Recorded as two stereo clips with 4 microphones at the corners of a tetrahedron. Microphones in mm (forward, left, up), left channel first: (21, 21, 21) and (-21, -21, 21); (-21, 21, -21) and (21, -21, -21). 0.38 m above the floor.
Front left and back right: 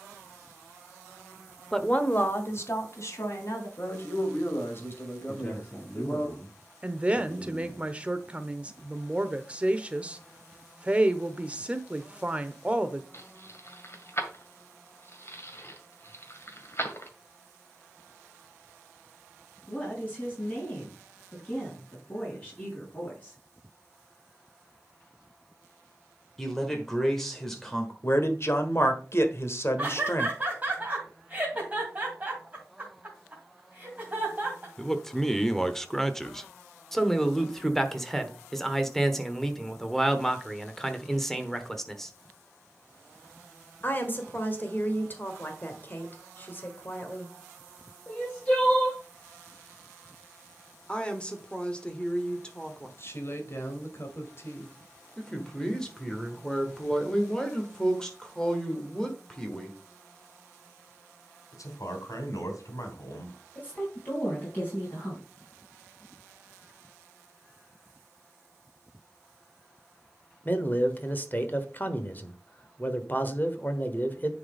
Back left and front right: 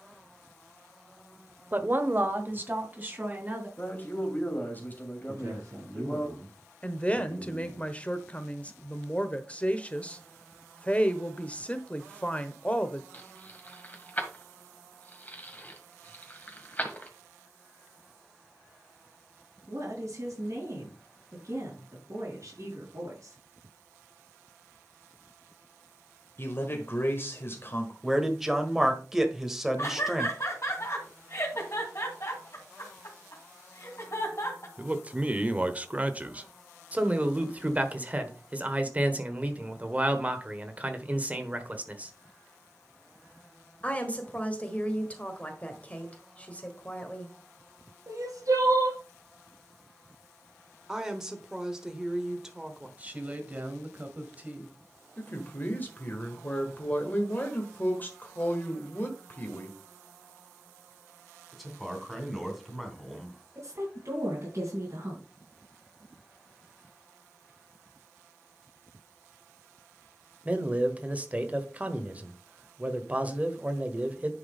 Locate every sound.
1.7 s a woman speaking: 40° right, 0.9 m; by 3.7 s 15° left, 3.5 m
3.8 s a man speaking: 80° left, 2.5 m
5.3 s a man speaking: 15° right, 5 m
6.8 s a woman speaking: 175° left, 0.9 m
13.1 s keys jangling: 80° left, 1.7 m
19.7 s a woman speaking: 20° right, 5.5 m
26.4 s a man speaking: 125° left, 1.4 m
28.0 s a man speaking: 35° left, 1.3 m
29.8 s laughter: 165° left, 2.5 m
34.8 s a man speaking: 30° right, 0.8 m
36.9 s a man speaking: 35° right, 1.2 m
43.8 s a woman speaking: 80° left, 1.6 m
48.1 s crying: 25° right, 3.5 m
50.9 s a woman speaking: 20° left, 1.1 m
53.0 s a woman speaking: 15° left, 1.9 m
55.2 s a man speaking: 115° left, 1.4 m
61.5 s a man speaking: 45° left, 2.5 m
63.5 s a woman speaking: 10° right, 4 m
70.5 s a man speaking: 5° left, 1.2 m